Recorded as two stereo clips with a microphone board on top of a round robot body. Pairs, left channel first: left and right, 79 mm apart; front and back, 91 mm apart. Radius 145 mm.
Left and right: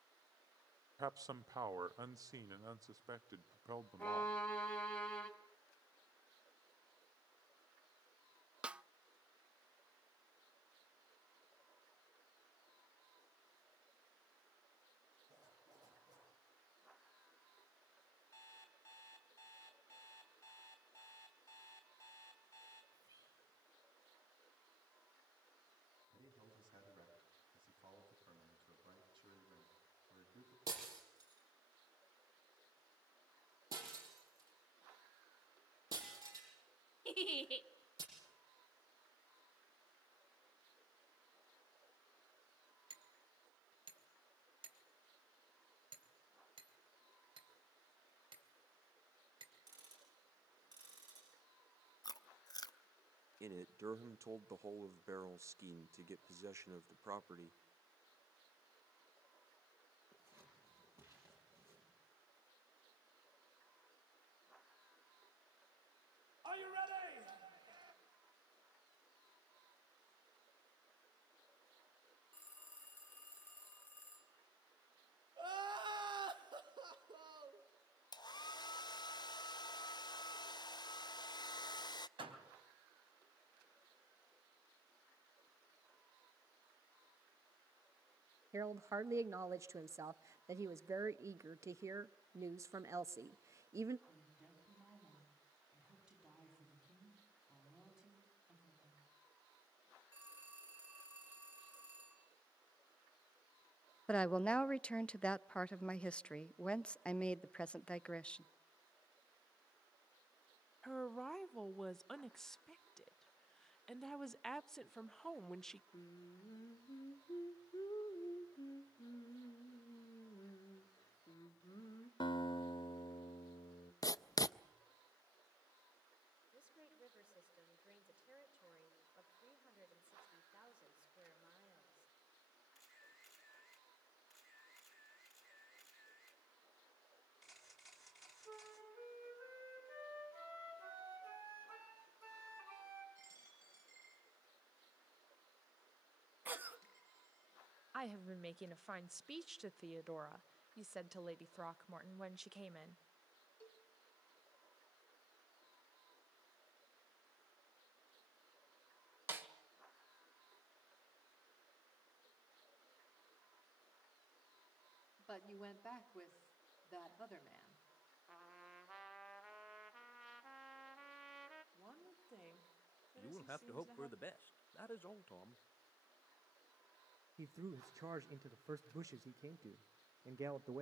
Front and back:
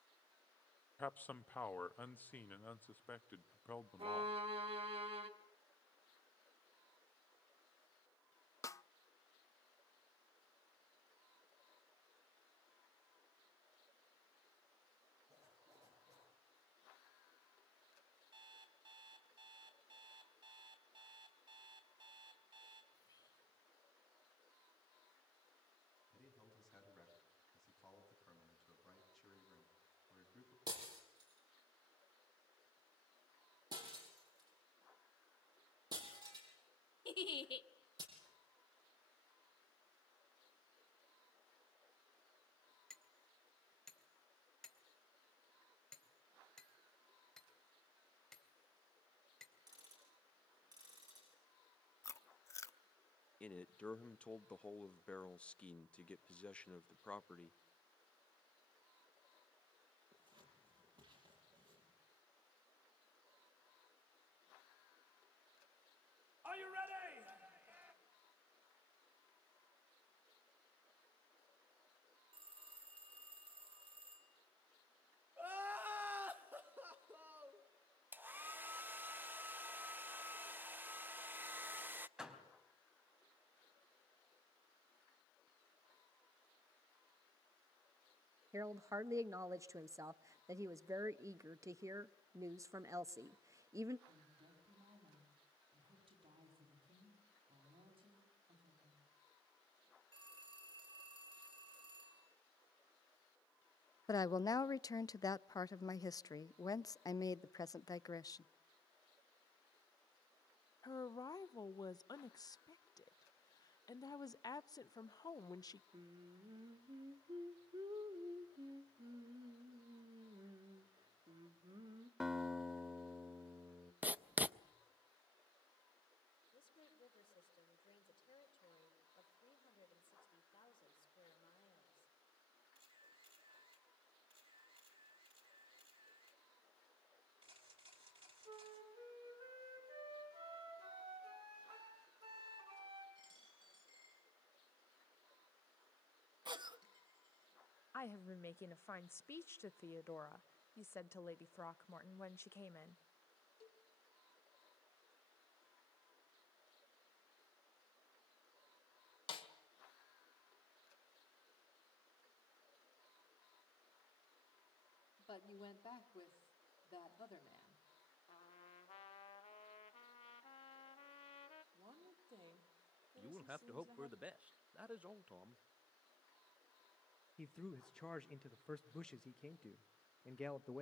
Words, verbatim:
Perhaps some power, unseen and unsuspected, propelled them all. Eddie held his head erect as he followed the crone into a bright, cheery room where a group of In it, Durham told the whole of Beryl's scheme to get possession of the property. Are you ready? Harold hardly acknowledged to himself that he was very eager to hear news from Elsie, even But I will now return to that part of my history whence I made the present digression. Her arrival was unexpected, and I was absent from home when she... This great river system drains a territory of three hundred sixty thousand square miles. I have been making a fine speech to Theodora, he said to Lady Throckmorton when she came in. But you went back with that other man. One would think. You will have to hope for the best. That is all, Tom. He threw his charge into the first bushes he came to, and galloped away.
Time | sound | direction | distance
1.0 | a man speaking | 65° right | 0.9 m
4.0 | a violin | 170° left | 1.3 m
8.6 | a snare drum | 20° right | 0.6 m
15.3 | a zipper | 130° right | 10 m
18.3 | an alarm clock | 150° left | 2.0 m
22.9 | whispering | 45° right | 6.5 m
26.1 | a man speaking | 85° right | 8 m
30.7 | breaking glass | 135° right | 5.5 m
37.0 | a giggle | 15° left | 1.5 m
42.9 | hammering | 85° right | 3 m
49.7 | ticking | 130° right | 8.5 m
52.0 | chewing | 55° left | 0.9 m
53.4 | a man speaking | 70° right | 0.6 m
60.1 | scissors | 145° right | 7 m
66.4 | a shout | 110° right | 2 m
72.3 | a phone ringing | 160° left | 3.5 m
75.4 | crying | 110° right | 2 m
78.1 | a hair dryer | 115° left | 0.6 m
82.2 | a door slam | 95° right | 3.5 m
88.5 | a woman speaking | 130° right | 0.7 m
94.1 | a woman speaking | 170° right | 7 m
100.1 | a phone ringing | 155° right | 7 m
104.1 | a woman speaking | 20° left | 0.6 m
110.8 | a woman speaking | 10° left | 0.8 m
115.9 | singing | 140° left | 1.0 m
122.2 | a guitar | 100° left | 1.0 m
124.0 | writing | 115° left | 0.7 m
126.5 | a woman speaking | 15° right | 3.5 m
132.8 | a camera shutter | straight behind | 3.5 m
138.4 | a flute | 155° right | 7 m
143.2 | a dropped coin | 145° right | 8.5 m
146.4 | a cough | 155° right | 1.4 m
147.9 | a woman speaking | 10° right | 0.6 m
153.6 | a cowbell | 20° left | 1.1 m
159.3 | a snare drum | 25° right | 2 m
165.2 | a woman speaking | 10° left | 2.0 m
168.3 | a trumpet | straight ahead | 1.1 m
171.7 | a woman speaking | 170° right | 2.5 m
173.2 | a man speaking | 120° left | 0.5 m
177.4 | a man speaking | 80° right | 0.7 m